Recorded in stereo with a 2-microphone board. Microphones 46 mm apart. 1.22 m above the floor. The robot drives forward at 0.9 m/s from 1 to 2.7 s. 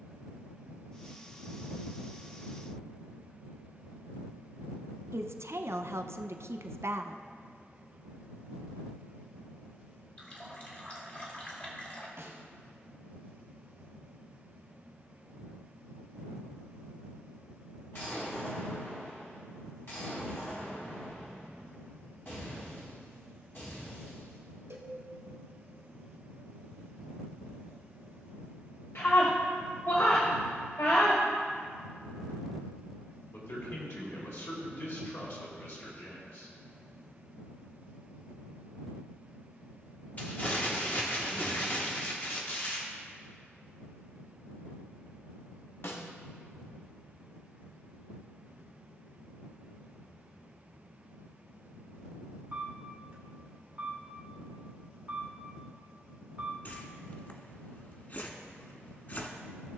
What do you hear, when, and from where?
5.1 s a woman speaking: 75° right (ahead or behind), 0.5 m
10.2 s a running tap: 30° left (ahead or behind), 2 m
12.2 s a snare drum: 65° right (ahead or behind), 1.3 m
17.9 s an explosion: 55° left (ahead or behind), 4 m
24.7 s a cowbell: 75° right (ahead or behind), 1.6 m
28.9 s a scream: 80° left, 1.1 m
33.3 s a man speaking: 80° left, 3.5 m
40.2 s crumpling: 40° left (ahead or behind), 1.3 m
45.8 s a snare drum: 60° left (ahead or behind), 0.9 m
52.5 s a camera shutter: 25° right (ahead or behind), 2 m
56.6 s a whoosh: 50° left (ahead or behind), 1.1 m